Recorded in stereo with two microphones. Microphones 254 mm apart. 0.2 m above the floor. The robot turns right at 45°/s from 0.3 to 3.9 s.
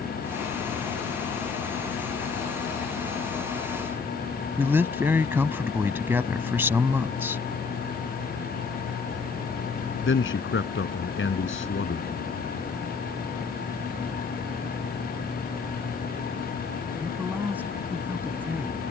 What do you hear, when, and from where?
4.6 s a man speaking: 10° right (ahead or behind)
10.0 s a man speaking: 50° left (ahead or behind)
17.0 s a man speaking: 5° right (ahead or behind)